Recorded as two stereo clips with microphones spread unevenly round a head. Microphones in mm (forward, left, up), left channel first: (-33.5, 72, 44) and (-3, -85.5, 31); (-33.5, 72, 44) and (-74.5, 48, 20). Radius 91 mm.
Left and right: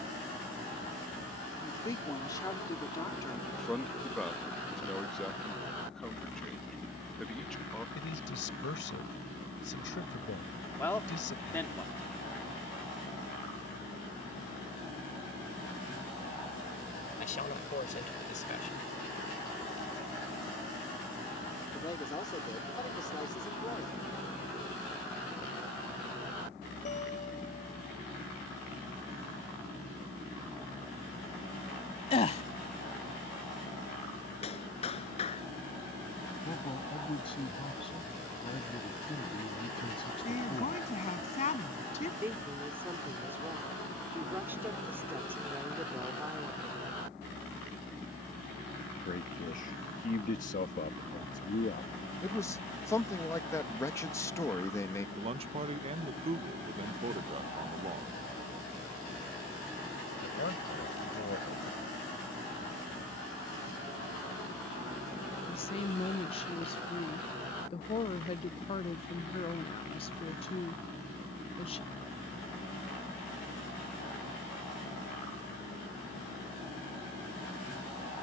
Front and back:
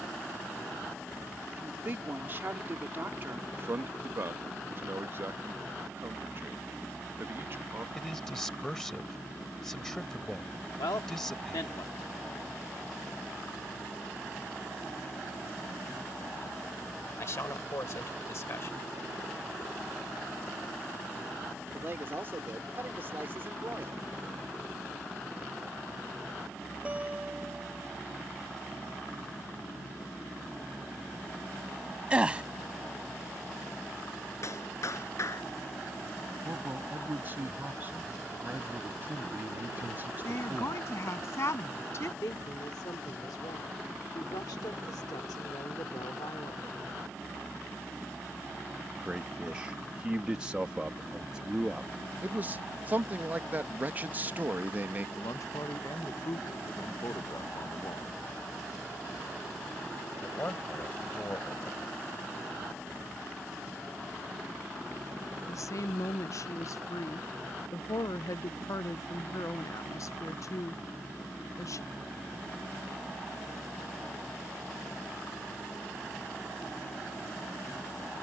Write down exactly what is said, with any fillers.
The big one shouted to the doctor. Front to back, is now exactly one counterchange, and each on... It is dispersive, centrifugal, well, dissipative. Then what? I shall not force into a discussion. The leg is also good for cutting the slices in bread. Papa Edward C. Hobson, graduate of Trinity in eighteen sixty-four. They are going to have salmon with tip. Thinking that something was wrong, he rushed up the steps and rang the bell violently. The great fish heaved itself up and threw up. It was something like that wretched story they make. The lunch party and the cougar were then photographed on the wall. At one point, a door opened. The same moment she was free, the horror had departed from her own atmosphere too, and she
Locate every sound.
1.6 s a woman speaking: 170° left
3.6 s a man speaking: 170° right
8.0 s a man speaking: 105° left
10.8 s a man speaking: 25° left
17.2 s a man speaking: 55° left
21.7 s a man speaking: 165° left
26.9 s a guitar: 145° left
32.1 s a gasp: 110° left
34.4 s a clap: 45° left
36.5 s a man speaking: 160° left
40.2 s a woman speaking: 45° left
42.2 s a woman speaking: straight ahead
49.0 s a man speaking: 140° left
52.2 s a man speaking: 175° left
55.2 s a man speaking: 25° right
60.2 s a man speaking: 75° left
65.5 s a woman speaking: 60° left